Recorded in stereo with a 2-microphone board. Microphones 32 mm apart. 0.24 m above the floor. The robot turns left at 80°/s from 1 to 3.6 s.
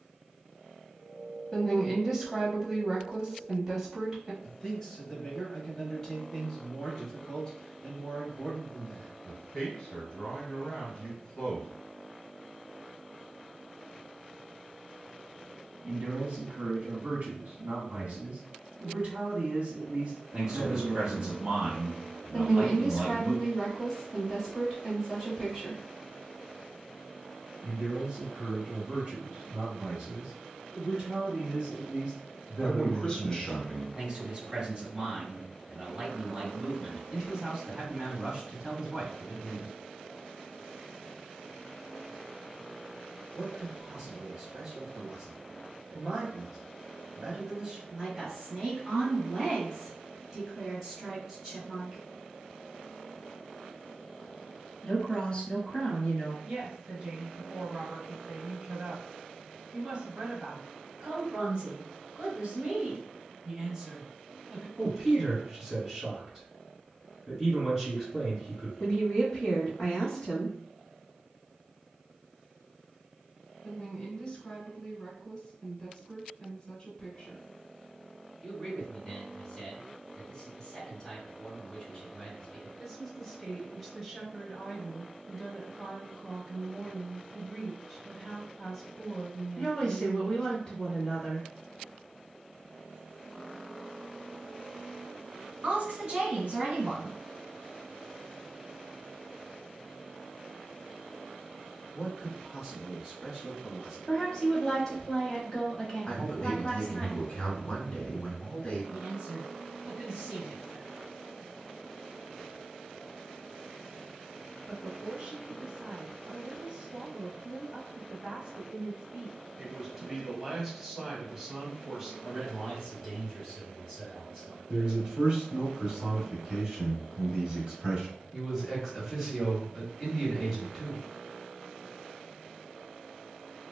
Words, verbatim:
Feeling indescribably reckless and desperate. Thinks the bigger I can undertake things more difficult and more important than that. The fates are drawing around you closer. Endurance and courage are virtues, not vices, and brutality is, at least, Thanks to better his than presence of cruelty. mind, the Feeling lightning like move. indescribably reckless and desperate in such a picture. Endurance and courage are virtues, not vices, and brutality is, at least, I better went than Christmas cruelty. shopping. Thanks to his presence of mind and a lightning like movement. Into his house, the happy man rushed to tell his wife the good news. What could possibly express your philosophy? My philosophy? Magically Like a snake on legs, declared Striped Chipmunk. No cross, no crown, you know. Yes, said J D before Robert could say, "You shut up." "You must have read about it." "Come, Phronsie. Goodness me," he answered. "Oh, Peter," she said, shocked. But even when she explained, he could... When he reappeared, I asked him, feeling indescribably reckless and desperate in such a picture. "You agree with me, then," I said, "that this is the second type of form in which we should write a tale?" This was the state which the shepherd Ivan, begun at five o'clock in the morning, had reached at half past four in the afternoon. "We always say what we like to one another." Ask Sir James or anyone. What could possibly express your philosophy? Perhaps you would like to play at Go Again, I hope it may like be last taken night. into account one day when all day... He answered, "For conceiving that." But before she could decide, a little swallow flew up with the basket in its beak. It was to be the last sight of the sun for... "A red light's a danger symbol," said Alistair. There is at first no personification in these expressions. He was ex officio an Indian agent too.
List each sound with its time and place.
1.5 s a woman speaking: 20° left, 1.0 m; by 4.3 s 145° right, 1.0 m
4.4 s a man speaking: 15° left (ahead or behind), 1.0 m
9.3 s a man speaking: 15° left (ahead or behind), 1.7 m
15.8 s a man speaking: 50° right (ahead or behind), 1.4 m
20.3 s a man speaking: 25° right (ahead or behind), 1.1 m
22.3 s a woman speaking: 15° right (ahead or behind), 1.3 m
27.6 s a man speaking: 30° right (ahead or behind), 1.9 m
32.6 s a man speaking: 20° left (ahead or behind), 1.0 m
34.0 s a man speaking: 30° right (ahead or behind), 1.9 m
37.1 s a man speaking: 20° right (ahead or behind), 1.6 m
43.3 s a man speaking: 15° right (ahead or behind), 1.1 m
47.9 s a woman speaking: 5° right (ahead or behind), 1.7 m
54.8 s a woman speaking: 35° left (ahead or behind), 1.2 m
56.4 s a woman speaking: 30° right (ahead or behind), 1.1 m
61.0 s a woman speaking: 20° right (ahead or behind), 1.5 m
63.5 s a man speaking: 10° right (ahead or behind), 1.0 m
64.8 s a man speaking: 15° right (ahead or behind), 1.7 m
68.8 s a woman speaking: 20° left (ahead or behind), 1.3 m
73.6 s a woman speaking: 30° left (ahead or behind), 1.4 m
78.4 s a man speaking: 10° left (ahead or behind), 1.3 m
82.8 s a woman speaking: 5° right (ahead or behind), 0.9 m
89.6 s a woman speaking: 20° left (ahead or behind), 1.2 m
95.6 s a woman speaking: 30° right (ahead or behind), 1.9 m
102.0 s a man speaking: 15° right (ahead or behind), 1.3 m
104.1 s a woman speaking: 10° left (ahead or behind), 1.0 m
106.1 s a man speaking: 30° left (ahead or behind), 1.2 m
108.9 s a man speaking: 35° right (ahead or behind), 1.8 m
114.7 s a woman speaking: 35° right (ahead or behind), 1.4 m
119.6 s a man speaking: 10° right (ahead or behind), 1.1 m
122.2 s a man speaking: centre (ahead or behind), 1.8 m
124.7 s a man speaking: 25° right (ahead or behind), 1.5 m
128.3 s a man speaking: 10° right (ahead or behind), 1.1 m